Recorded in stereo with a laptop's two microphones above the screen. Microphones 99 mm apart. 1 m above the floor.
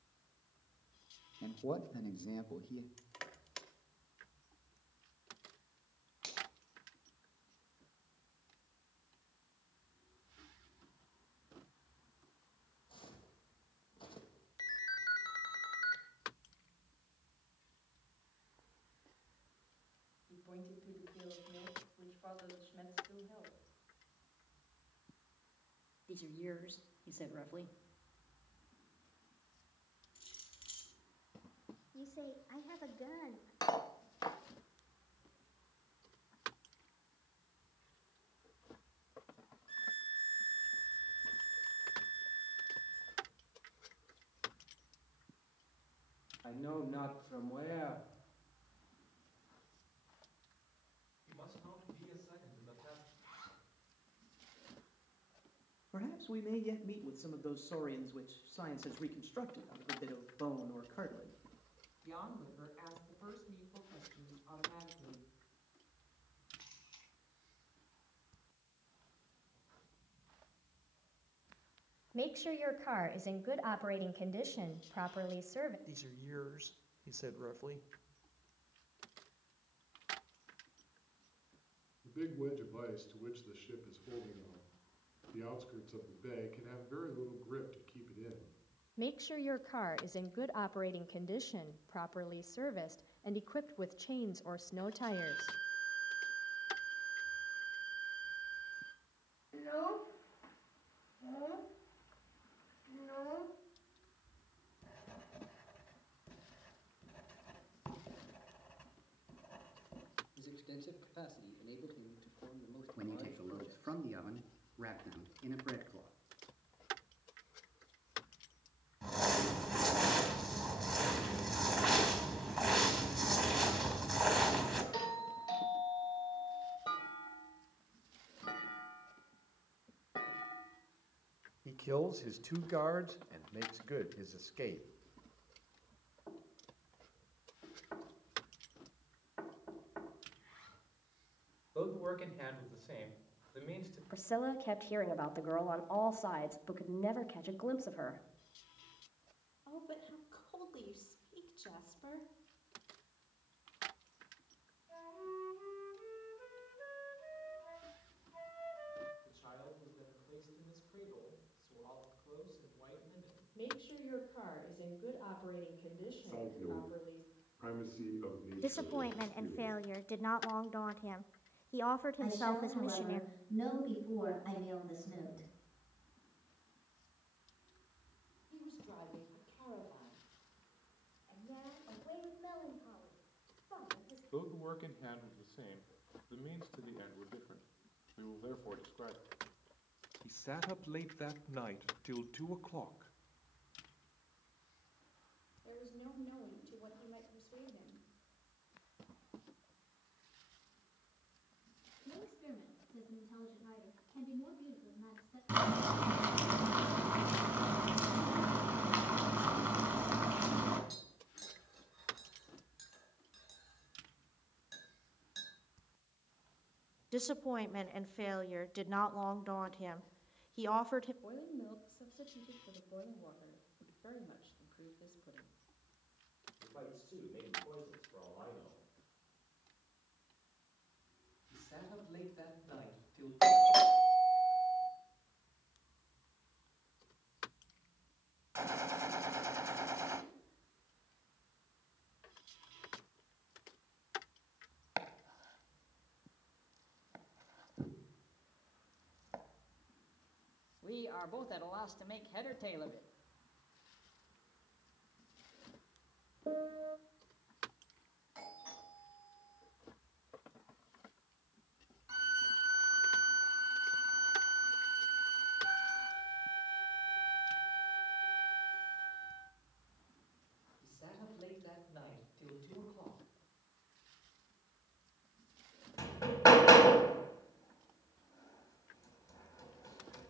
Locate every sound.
1.4 s a man speaking: 60° left (ahead or behind), 1.0 m
3.0 s crushing: 5° left (ahead or behind), 0.8 m
6.2 s a finger snap: 5° left (ahead or behind), 4.5 m
12.9 s footsteps: 65° left (ahead or behind), 2.5 m
14.6 s a ringtone: 50° left (ahead or behind), 1.4 m
20.3 s a woman speaking: 15° left (ahead or behind), 3.5 m
26.1 s a woman speaking: 20° left (ahead or behind), 2 m
30.1 s keys jangling: 75° left (ahead or behind), 2 m
31.9 s a woman speaking: 35° left (ahead or behind), 1.2 m
33.6 s cutlery clinking: 45° left (ahead or behind), 0.5 m
39.7 s a violin: 70° left (ahead or behind), 0.7 m
46.4 s a man speaking: 55° left (ahead or behind), 1.9 m
51.3 s a man speaking: 5° left (ahead or behind), 7 m
53.1 s a zipper: 35° left (ahead or behind), 5.5 m
55.9 s a man speaking: 30° left (ahead or behind), 1.6 m
62.0 s a woman speaking: centre (ahead or behind), 8 m
66.6 s a camera shutter: 55° left (ahead or behind), 4 m
72.1 s a woman speaking: 30° right (ahead or behind), 0.9 m
75.9 s a woman speaking: 30° right (ahead or behind), 0.6 m
82.0 s a man speaking: 5° left (ahead or behind), 2.5 m
89.0 s a woman speaking: 40° left (ahead or behind), 0.7 m
95.1 s a violin: 15° left (ahead or behind), 0.6 m
99.5 s a child speaking: 30° left (ahead or behind), 0.7 m
104.3 s writing: 15° left (ahead or behind), 1.8 m
110.4 s a man speaking: 55° left (ahead or behind), 1.7 m
113.0 s a man speaking: 30° right (ahead or behind), 1.9 m
119.0 s crumpling: centre (ahead or behind), 4 m
124.9 s a doorbell: 50° left (ahead or behind), 5.5 m
126.9 s a clunk: 60° left (ahead or behind), 1.5 m
131.7 s a man speaking: 35° right (ahead or behind), 0.9 m
136.3 s knocking: 20° left (ahead or behind), 1.7 m
140.3 s a zipper: 15° left (ahead or behind), 8.5 m
141.8 s a man speaking: 5° left (ahead or behind), 5.5 m
144.1 s a woman speaking: 25° left (ahead or behind), 1.0 m
149.7 s a woman speaking: 65° left (ahead or behind), 3 m
154.9 s a flute: 5° right (ahead or behind), 3 m
159.2 s a man speaking: 50° left (ahead or behind), 6.5 m
163.6 s a woman speaking: 60° left (ahead or behind), 3 m
166.2 s a man speaking: 20° left (ahead or behind), 7.5 m
168.6 s a woman speaking: 25° left (ahead or behind), 0.5 m
172.2 s a woman speaking: 30° left (ahead or behind), 8 m
178.5 s a woman speaking: 85° left, 3.5 m
181.3 s a woman speaking: 40° left (ahead or behind), 4.5 m
184.3 s a man speaking: 65° left (ahead or behind), 1.2 m
190.2 s a man speaking: 25° left (ahead or behind), 0.8 m
195.6 s a woman speaking: 85° left, 4 m
202.1 s a woman speaking: 25° left (ahead or behind), 8 m
205.5 s frying: 20° right (ahead or behind), 4 m
210.9 s tapping: centre (ahead or behind), 7.5 m
217.1 s a woman speaking: 5° left (ahead or behind), 0.6 m
221.2 s a woman speaking: 60° left (ahead or behind), 2 m
226.6 s a man speaking: 35° left (ahead or behind), 4.5 m
231.5 s a man speaking: 45° left (ahead or behind), 5 m
233.4 s a doorbell: centre (ahead or behind), 1.4 m
238.6 s a gunshot: 30° right (ahead or behind), 0.9 m
245.0 s chopping: 35° right (ahead or behind), 0.7 m
250.8 s a man speaking: 45° left (ahead or behind), 1.5 m
256.5 s a piano: 75° right (ahead or behind), 0.6 m
258.4 s a doorbell: 10° right (ahead or behind), 9.5 m
262.1 s a violin: 35° right (ahead or behind), 1.1 m
265.6 s a flute: 60° left (ahead or behind), 0.8 m
270.8 s a man speaking: 60° left (ahead or behind), 6 m
276.0 s hammering: 40° left (ahead or behind), 1.4 m